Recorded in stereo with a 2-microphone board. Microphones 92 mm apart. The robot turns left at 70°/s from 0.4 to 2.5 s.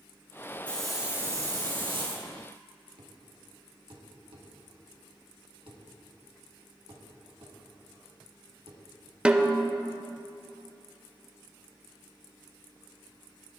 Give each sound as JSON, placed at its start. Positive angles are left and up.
{"t": 0.7, "sound": "a hiss", "azimuth_deg": 15, "distance_m": 2.5}
{"t": 3.0, "sound": "a thud", "side_deg": -80, "distance_m": 1.9}
{"t": 9.2, "sound": "a snare drum", "side_deg": -10, "distance_m": 0.6}